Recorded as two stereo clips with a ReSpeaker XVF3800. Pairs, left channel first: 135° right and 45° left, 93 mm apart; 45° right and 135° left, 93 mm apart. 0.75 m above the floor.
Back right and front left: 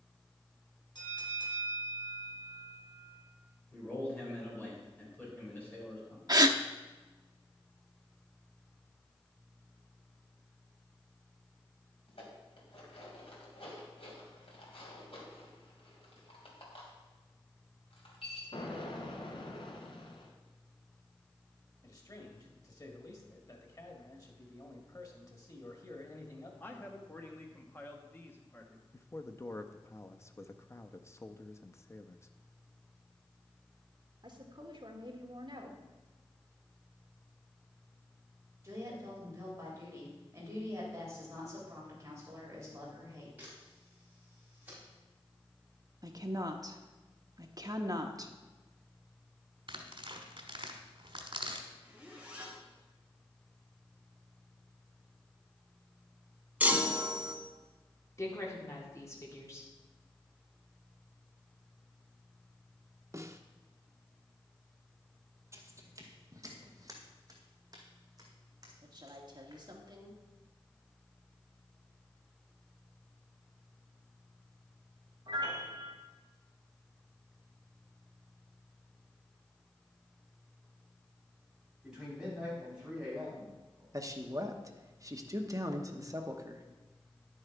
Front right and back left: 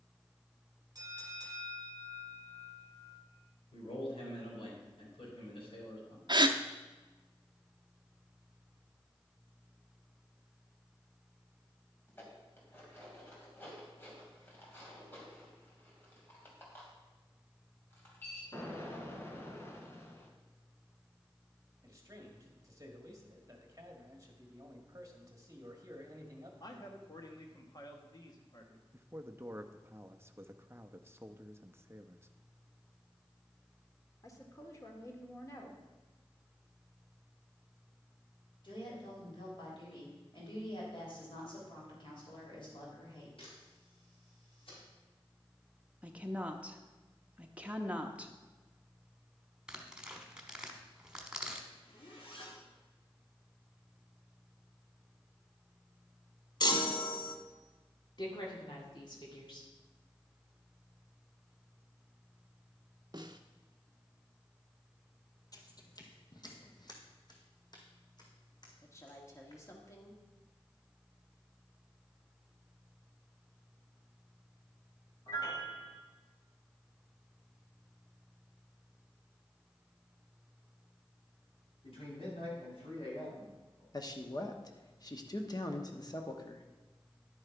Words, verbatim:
We rolled him in a blanket and put him in a sailor's costume. It's strange, to say the least of it, that the Cadman should be the only person to see or hear anything else. I have accordingly compiled these records. Before the door of the palace was a crowd of soldiers and sailors. I suppose you are maybe worn out. Juliet felt impelled by duty, and duty at best is not so prompt a counselor as love or hate. I cannot. I cannot. Dick recognized these figures. But shall I tell you something? Between midnight and three a m, as she wept, she stooped down into the sepulchre.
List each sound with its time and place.
0.9 s a bell: 175° right, 2.5 m
3.7 s a man speaking: 65° right, 3.5 m
6.3 s a gasp: 95° left, 0.5 m
12.1 s dishes clattering: 115° right, 2.5 m
18.5 s an explosion: 110° right, 1.6 m
21.8 s a man speaking: 175° right, 1.7 m
26.6 s a man speaking: 75° right, 1.3 m
28.9 s a man speaking: straight behind, 0.6 m
34.2 s a woman speaking: 10° left, 1.6 m
38.6 s a woman speaking: 15° right, 3.5 m
43.4 s a camera shutter: 30° right, 4.5 m
46.0 s a woman speaking: 65° left, 0.8 m
49.7 s tearing paper: 55° left, 1.1 m
51.7 s a zipper: 30° right, 1.7 m
56.6 s a chime: 25° right, 0.9 m
58.2 s a woman speaking: 80° right, 2 m
63.1 s a snare drum: 100° left, 0.6 m
65.5 s footsteps: 10° right, 1.2 m; by 69.6 s 5° right, 3 m
68.8 s a woman speaking: 10° left, 1.7 m
75.3 s a piano: straight ahead, 1.7 m
81.8 s a man speaking: 35° right, 5.5 m
83.9 s a man speaking: 5° right, 1.0 m